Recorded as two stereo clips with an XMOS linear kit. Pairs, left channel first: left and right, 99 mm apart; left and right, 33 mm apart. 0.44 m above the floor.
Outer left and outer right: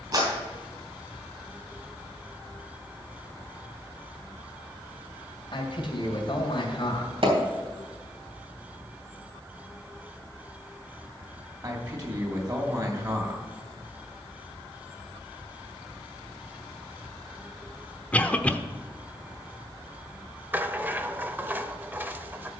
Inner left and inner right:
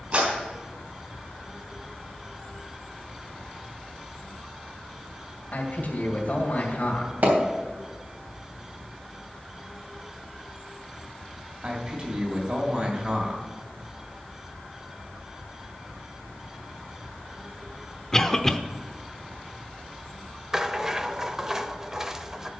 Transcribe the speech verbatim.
I pity you with all my heart. I pity you with all my heart.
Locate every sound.
0.1 s a clap: 45° right (ahead or behind), 4.5 m
5.5 s a man speaking: 55° left (ahead or behind), 2.5 m
7.2 s a pop: 65° right (ahead or behind), 3 m
11.6 s a man speaking: 40° right (ahead or behind), 2.5 m
18.1 s a cough: 15° left (ahead or behind), 0.8 m
20.5 s a rattle: 20° right (ahead or behind), 0.6 m